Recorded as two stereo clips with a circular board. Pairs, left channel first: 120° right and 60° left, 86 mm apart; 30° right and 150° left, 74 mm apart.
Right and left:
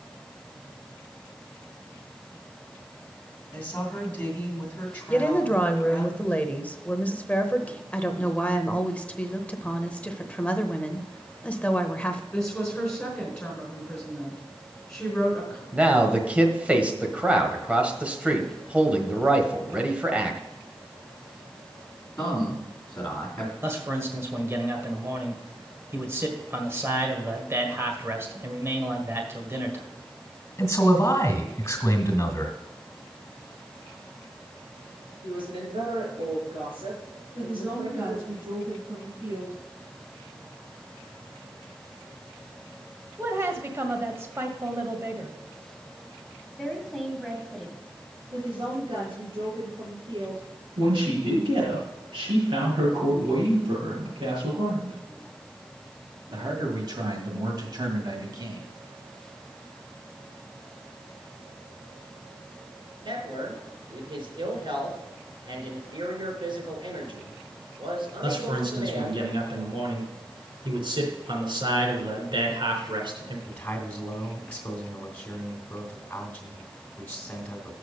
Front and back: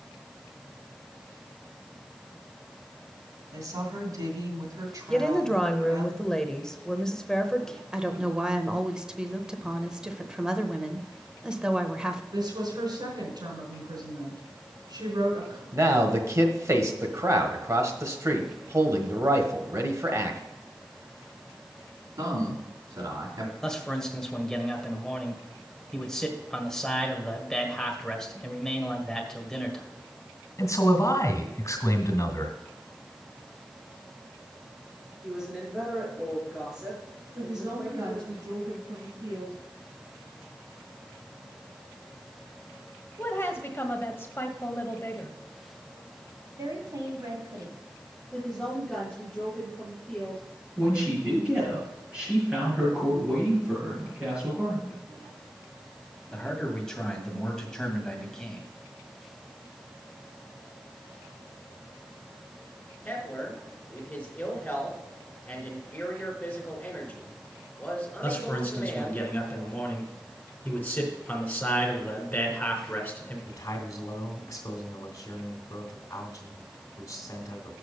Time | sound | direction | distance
3.5 | a woman speaking | 170° left | 2.5 m
5.1 | a woman speaking | 95° right | 0.8 m
7.9 | a woman speaking | 155° right | 0.9 m
12.3 | a woman speaking | 160° left | 4 m
15.7 | a man speaking | 130° left | 1.4 m
22.2 | a man speaking | 160° left | 2.5 m
23.6 | a man speaking | 45° left | 1.6 m
30.6 | a man speaking | 70° right | 2.0 m
35.2 | a woman speaking | 70° left | 5 m
37.4 | a woman speaking | 115° left | 4 m
43.2 | a woman speaking | 10° left | 1.4 m
46.6 | a woman speaking | 155° left | 2.5 m
48.3 | a woman speaking | 50° left | 4 m
50.8 | a man speaking | 80° left | 4 m
56.3 | a man speaking | 50° left | 2.5 m
63.0 | a man speaking | 45° left | 3.5 m
68.2 | a man speaking | 40° left | 3 m
73.5 | a man speaking | 65° right | 1.9 m